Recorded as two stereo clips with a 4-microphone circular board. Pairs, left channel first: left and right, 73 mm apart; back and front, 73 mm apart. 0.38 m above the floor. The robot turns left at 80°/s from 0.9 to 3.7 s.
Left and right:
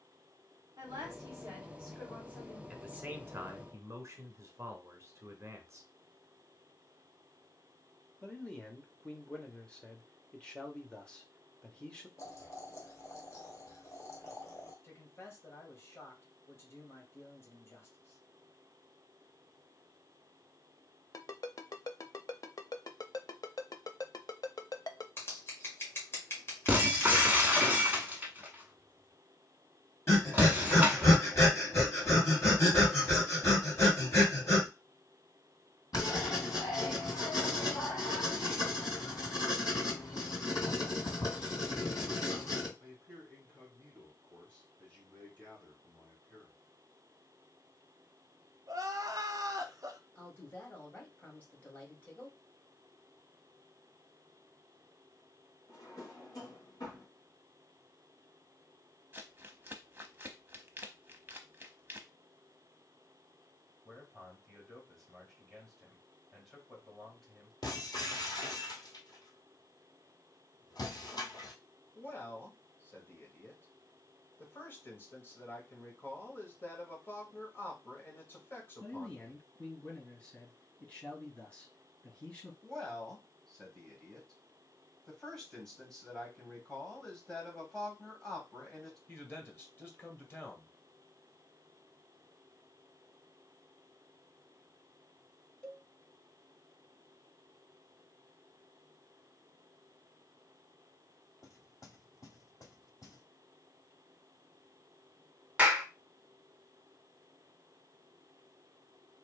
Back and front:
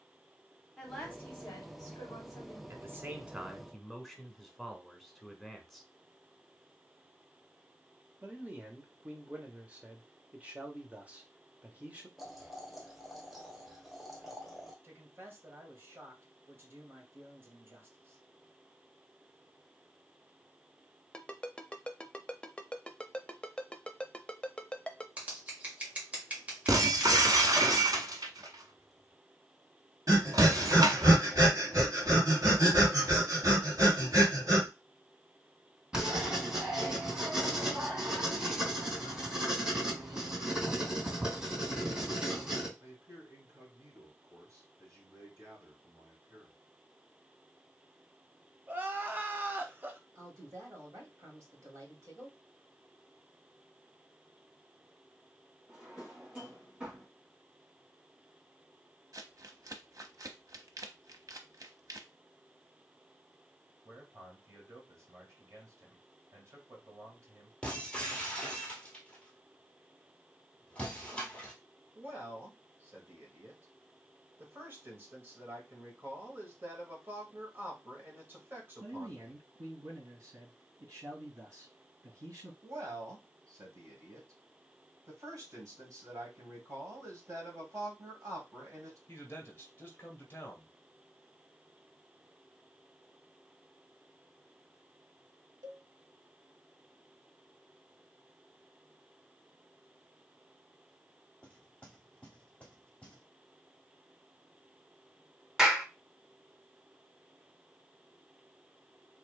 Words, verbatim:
At last he said, Scribbling At the same time, he motioned his followers to advance. But in the end, Queen Guinevere said, "It shall be thus, but he shall..." To confess that I was shocked were to do my feelings an injustice. Incognito, of course, as you may gather from my appearance. I'll do that all right, promised the delighted Tiggle. Whereupon Theodotus marched against him, and took what belonged to him. Well, said the idiot, the first instance that I can recall is that of a Wagner opera and its effects upon me. But in the end, Queen Guinevere said, "It shall be thus, but he shall..." Well, said the idiot, the first instance that I can recall is that of a Wagner opera and its... He's a dentist, just come to town.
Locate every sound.
0.8 s a woman speaking: 95° right, 3 m; by 2.6 s 125° left, 3 m
2.7 s a man speaking: 10° right, 1.2 m; by 5.9 s 90° right, 1.2 m
8.2 s a man speaking: 30° left, 0.9 m
12.2 s boiling: 85° left, 1.2 m
14.8 s a man speaking: 45° left, 1.7 m
21.1 s a ringtone: 105° left, 0.6 m
25.2 s scissors: 60° left, 1.8 m
26.7 s breaking glass: 25° right, 0.9 m
30.1 s breathing: 40° left, 2.5 m
35.9 s writing: 75° left, 3.5 m
42.8 s a man speaking: 20° left, 3 m
48.7 s crying: 60° right, 0.7 m
50.1 s a woman speaking: 30° left, 2 m
55.7 s a drawer: 70° left, 2.5 m
59.1 s crumpling: 30° right, 0.7 m
63.9 s a man speaking: 5° left, 2 m
67.6 s breaking glass: 105° left, 1.6 m
72.0 s a man speaking: 45° left, 1.6 m
78.8 s a man speaking: 20° left, 3 m
82.6 s a man speaking: 15° left, 2.5 m
89.1 s a man speaking: 135° left, 1.7 m
95.6 s a cowbell: 10° left, 0.5 m
101.4 s knocking: 110° left, 1.6 m
105.6 s a clap: 70° right, 0.9 m